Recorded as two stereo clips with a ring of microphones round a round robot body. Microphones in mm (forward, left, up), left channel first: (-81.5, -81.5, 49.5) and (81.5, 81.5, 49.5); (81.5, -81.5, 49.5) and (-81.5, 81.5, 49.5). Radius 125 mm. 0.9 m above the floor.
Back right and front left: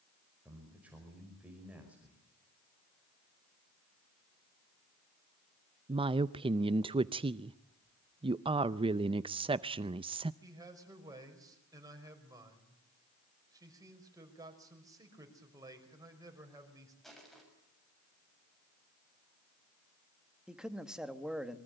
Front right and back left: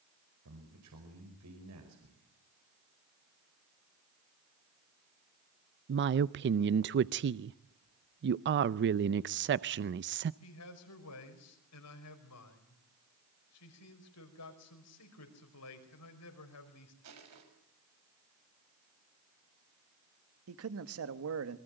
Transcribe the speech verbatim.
My opinion to a T. You are really an exceptionally sen- She has her ways, and I have mine. She seems to have got some secrets of late, and I never have any. He couldn't have said a word.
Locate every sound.
0.5 s a man speaking: 130° left, 5.5 m
5.9 s a woman speaking: 110° left, 0.6 m
10.4 s a man speaking: 30° right, 5.5 m
17.0 s crushing: 135° left, 7 m
20.5 s a man speaking: 130° left, 1.6 m